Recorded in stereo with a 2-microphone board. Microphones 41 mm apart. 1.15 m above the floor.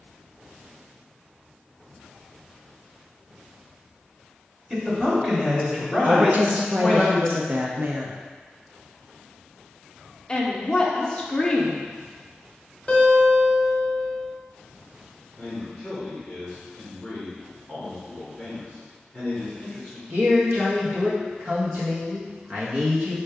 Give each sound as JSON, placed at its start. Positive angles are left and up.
{"t": 4.7, "sound": "a man speaking", "side_deg": -15, "distance_m": 1.3}
{"t": 6.0, "sound": "a woman speaking", "side_deg": -40, "distance_m": 0.6}
{"t": 10.3, "sound": "a woman speaking", "side_deg": 20, "distance_m": 0.7}
{"t": 12.9, "sound": "a guitar", "side_deg": 25, "distance_m": 1.0}
{"t": 15.4, "sound": "a man speaking", "side_deg": 5, "distance_m": 1.7}
{"t": 20.1, "sound": "a man speaking", "side_deg": -45, "distance_m": 1.2}